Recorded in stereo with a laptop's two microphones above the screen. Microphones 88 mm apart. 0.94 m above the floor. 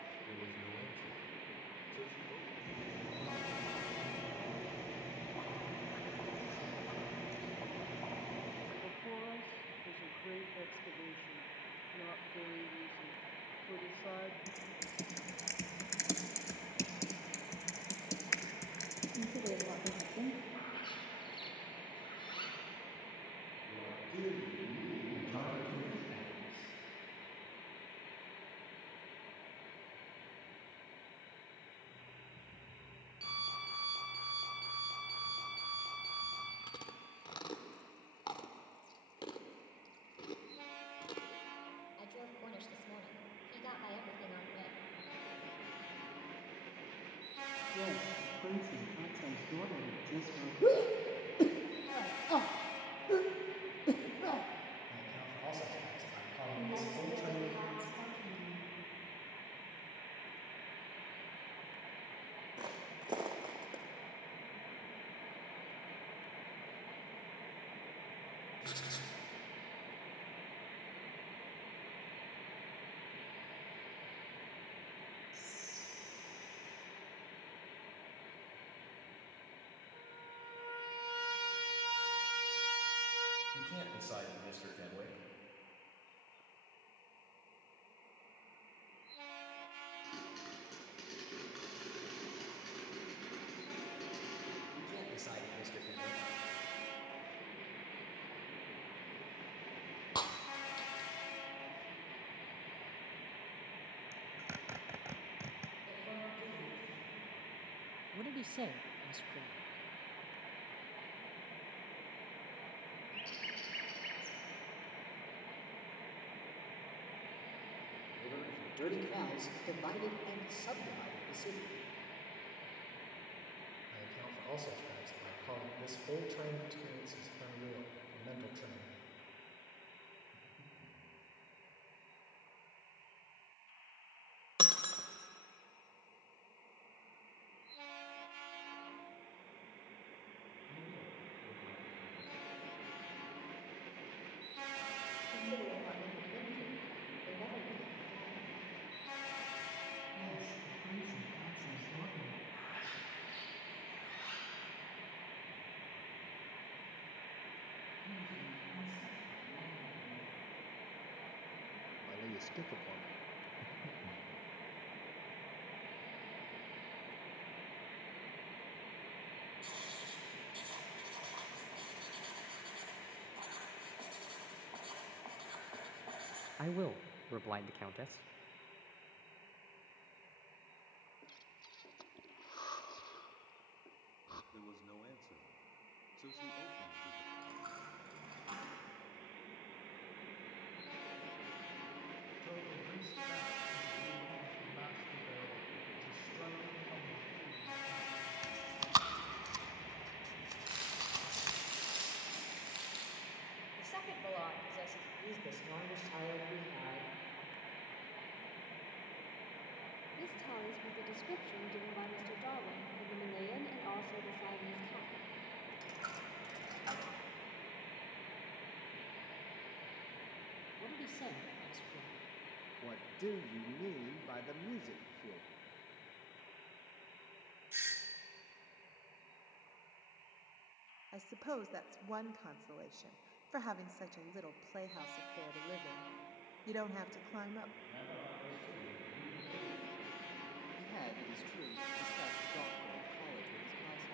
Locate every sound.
0.3 s a man speaking: 25° left (ahead or behind), 4.5 m
2.6 s boiling: 30° left (ahead or behind), 10 m
8.8 s a woman speaking: 20° left (ahead or behind), 1.7 m
14.5 s typing on a keyboard: 35° left (ahead or behind), 1.5 m
19.0 s a woman speaking: 65° right (ahead or behind), 2 m
20.5 s a bird: 65° left (ahead or behind), 3 m
23.7 s a man speaking: 85° right, 9.5 m
25.1 s a man speaking: 20° left (ahead or behind), 6 m
31.9 s an alarm clock: 85° right, 8.5 m
36.6 s chewing: 60° left (ahead or behind), 1.6 m
42.0 s a woman speaking: 65° left (ahead or behind), 3 m
47.7 s a woman speaking: 30° right (ahead or behind), 2.0 m
50.6 s a shout: 55° left (ahead or behind), 1.2 m
54.9 s a man speaking: 50° right (ahead or behind), 7 m
56.6 s a woman speaking: 80° right, 7 m
62.6 s footsteps: 55° right (ahead or behind), 3 m; by 63.8 s 65° right (ahead or behind), 2.5 m
68.6 s writing: 60° left (ahead or behind), 2.5 m
75.3 s whispering: 45° right (ahead or behind), 8 m
79.9 s a trumpet: 85° right, 4 m
83.5 s a man speaking: 25° right (ahead or behind), 5.5 m
90.0 s a pop: centre (ahead or behind), 10 m
94.8 s a man speaking: 45° right (ahead or behind), 3 m
100.2 s breaking glass: 55° left (ahead or behind), 1.5 m
104.1 s a zipper: 30° right (ahead or behind), 0.8 m
105.9 s a woman speaking: 70° right (ahead or behind), 5 m
108.1 s a man speaking: 70° right (ahead or behind), 0.8 m
113.1 s a bird: 10° left (ahead or behind), 3.5 m
118.1 s a man speaking: 65° left (ahead or behind), 3.5 m
123.9 s a man speaking: 60° right (ahead or behind), 3.5 m
130.3 s breathing: 50° right (ahead or behind), 7.5 m
134.6 s breaking glass: 70° right (ahead or behind), 1.8 m
140.7 s a man speaking: 70° right (ahead or behind), 9 m
145.2 s a woman speaking: 15° left (ahead or behind), 4 m
150.2 s a woman speaking: 15° right (ahead or behind), 7.5 m
152.5 s a bird: 20° left (ahead or behind), 8.5 m
158.0 s a man speaking: 35° left (ahead or behind), 5.5 m
162.1 s a man speaking: 45° left (ahead or behind), 0.8 m
163.6 s breathing: 5° left (ahead or behind), 2 m
169.6 s writing: 80° right, 3.5 m
176.6 s a man speaking: 25° right (ahead or behind), 0.7 m
181.2 s breathing: 55° left (ahead or behind), 0.7 m
184.5 s a man speaking: 45° left (ahead or behind), 1.7 m
187.3 s a dropped coin: 75° right (ahead or behind), 4.5 m
192.4 s a man speaking: 10° right (ahead or behind), 5.5 m
198.4 s chewing: 50° right (ahead or behind), 1.0 m
200.7 s crumpling: 70° right (ahead or behind), 8 m
203.8 s a woman speaking: 5° left (ahead or behind), 4 m
205.2 s a woman speaking: 40° right (ahead or behind), 3 m
210.2 s a woman speaking: 70° left (ahead or behind), 2 m
215.7 s a dropped coin: 55° right (ahead or behind), 1.7 m
220.8 s a man speaking: 70° left (ahead or behind), 2.5 m
222.8 s a man speaking: 40° left (ahead or behind), 1.0 m
227.7 s a doorbell: 25° right (ahead or behind), 1.0 m
231.1 s a woman speaking: 40° right (ahead or behind), 1.1 m
237.8 s a man speaking: 65° right (ahead or behind), 6.5 m
240.8 s a woman speaking: 60° left (ahead or behind), 1.8 m